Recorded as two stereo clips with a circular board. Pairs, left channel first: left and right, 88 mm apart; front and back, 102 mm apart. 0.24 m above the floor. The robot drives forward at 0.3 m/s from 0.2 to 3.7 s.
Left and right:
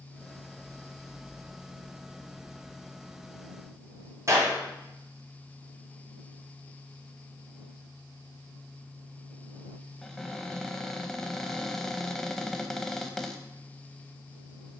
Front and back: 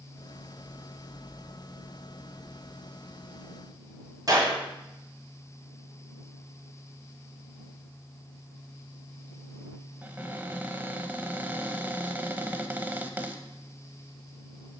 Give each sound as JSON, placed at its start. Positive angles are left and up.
{"t": 4.3, "sound": "a clap", "azimuth_deg": -135, "distance_m": 2.0}
{"t": 10.0, "sound": "a cupboard door", "azimuth_deg": 165, "distance_m": 0.5}